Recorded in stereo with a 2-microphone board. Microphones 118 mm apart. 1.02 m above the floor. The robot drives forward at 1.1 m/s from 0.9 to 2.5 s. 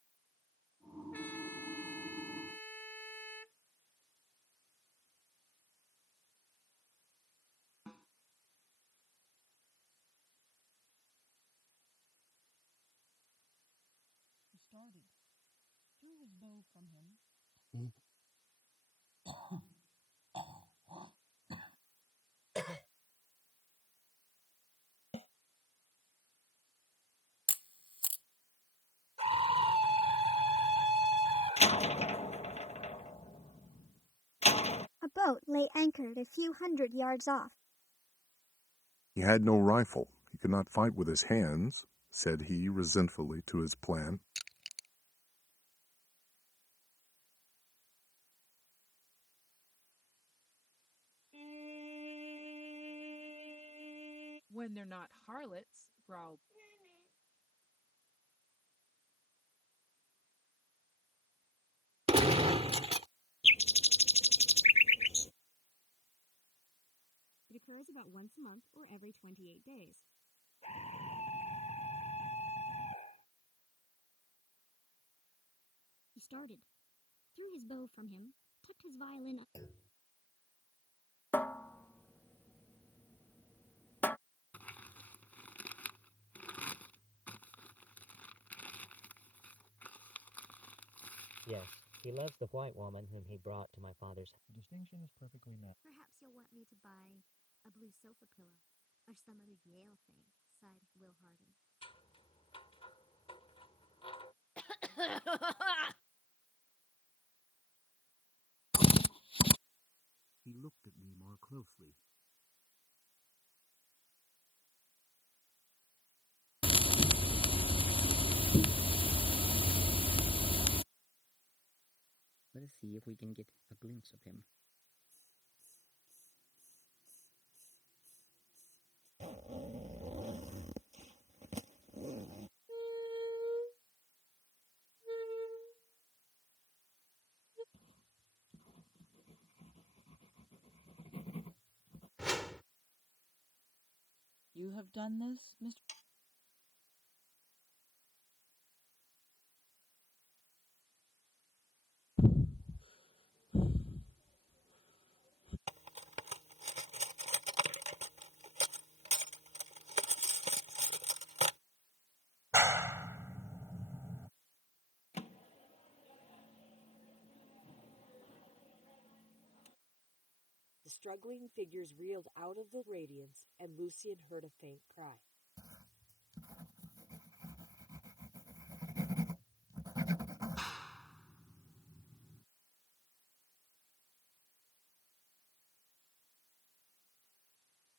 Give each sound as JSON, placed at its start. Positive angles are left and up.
{"t": 1.1, "sound": "a trumpet", "side_deg": 15}
{"t": 7.9, "sound": "a snare drum", "side_deg": -5}
{"t": 14.5, "sound": "a woman speaking", "side_deg": -55}
{"t": 17.7, "sound": "breathing", "side_deg": 40}
{"t": 19.2, "sound": "throat clearing", "side_deg": -45}
{"t": 22.6, "sound": "a cough", "side_deg": 5}
{"t": 25.1, "sound": "a snare drum", "side_deg": 60}
{"t": 27.5, "sound": "a camera shutter", "side_deg": 45}
{"t": 29.2, "sound": "a scream", "side_deg": -60}
{"t": 31.6, "sound": "a door slam", "side_deg": 65}
{"t": 35.0, "sound": "a woman speaking", "side_deg": 25}
{"t": 39.2, "sound": "a man speaking", "side_deg": 25}
{"t": 44.4, "sound": "crushing", "side_deg": 5}
{"t": 51.3, "sound": "a violin", "side_deg": -65}
{"t": 54.5, "sound": "a woman speaking", "side_deg": 5}
{"t": 56.5, "sound": "a child speaking", "side_deg": -10}
{"t": 62.1, "sound": "a gunshot", "side_deg": -55}
{"t": 63.4, "sound": "a bird", "side_deg": 60}
{"t": 67.5, "sound": "a woman speaking", "side_deg": 65}
{"t": 70.6, "sound": "a scream", "side_deg": 65}
{"t": 76.2, "sound": "a woman speaking", "side_deg": 60}
{"t": 79.5, "sound": "a clunk", "side_deg": 25}
{"t": 81.3, "sound": "a cupboard door", "side_deg": 15}
{"t": 84.5, "sound": "crumpling", "side_deg": 10}
{"t": 91.5, "sound": "a man speaking", "side_deg": -75}
{"t": 94.5, "sound": "a man speaking", "side_deg": 70}
{"t": 95.8, "sound": "a woman speaking", "side_deg": -5}
{"t": 101.8, "sound": "scissors", "side_deg": 50}
{"t": 104.6, "sound": "a cough", "side_deg": 10}
{"t": 108.7, "sound": "a drill", "side_deg": 50}
{"t": 110.5, "sound": "a man speaking", "side_deg": -25}
{"t": 116.6, "sound": "a thud", "side_deg": 50}
{"t": 122.5, "sound": "a man speaking", "side_deg": 10}
{"t": 124.8, "sound": "a hiss", "side_deg": 80}
{"t": 129.2, "sound": "a zipper", "side_deg": -75}
{"t": 132.7, "sound": "a squeak", "side_deg": -45}
{"t": 137.7, "sound": "writing", "side_deg": 55}
{"t": 142.2, "sound": "a whoosh", "side_deg": -5}
{"t": 144.6, "sound": "a woman speaking", "side_deg": -50}
{"t": 145.9, "sound": "sawing", "side_deg": 85}
{"t": 152.2, "sound": "breathing", "side_deg": 55}
{"t": 155.7, "sound": "cutlery clinking", "side_deg": -70}
{"t": 162.5, "sound": "a clap", "side_deg": -20}
{"t": 165.1, "sound": "a microwave", "side_deg": 70}
{"t": 170.8, "sound": "a woman speaking", "side_deg": -85}
{"t": 175.6, "sound": "writing", "side_deg": -35}
{"t": 180.6, "sound": "a clap", "side_deg": -5}